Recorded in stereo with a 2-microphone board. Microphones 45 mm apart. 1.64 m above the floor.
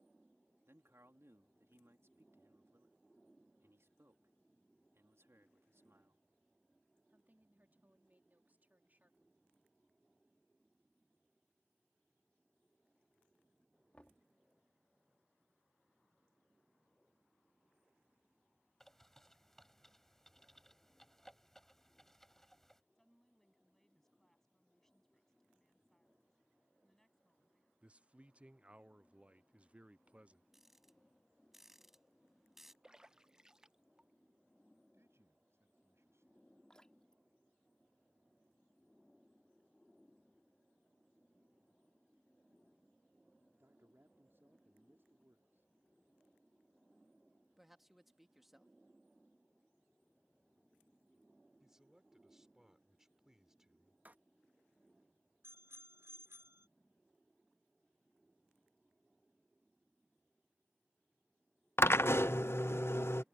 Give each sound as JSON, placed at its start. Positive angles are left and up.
{"t": 0.7, "sound": "a man speaking", "side_deg": -75}
{"t": 7.1, "sound": "a woman speaking", "side_deg": -40}
{"t": 13.9, "sound": "knocking", "side_deg": 35}
{"t": 18.8, "sound": "a bird", "side_deg": 10}
{"t": 22.9, "sound": "a woman speaking", "side_deg": 10}
{"t": 27.8, "sound": "a man speaking", "side_deg": -25}
{"t": 30.5, "sound": "a rattle", "side_deg": -5}
{"t": 32.8, "sound": "a splash", "side_deg": -15}
{"t": 34.9, "sound": "a man speaking", "side_deg": -75}
{"t": 36.7, "sound": "dripping", "side_deg": 20}
{"t": 43.5, "sound": "a man speaking", "side_deg": -65}
{"t": 47.6, "sound": "a man speaking", "side_deg": -5}
{"t": 51.6, "sound": "a man speaking", "side_deg": -10}
{"t": 54.0, "sound": "writing", "side_deg": -40}
{"t": 55.4, "sound": "a bicycle bell", "side_deg": -80}
{"t": 61.8, "sound": "a drill", "side_deg": 65}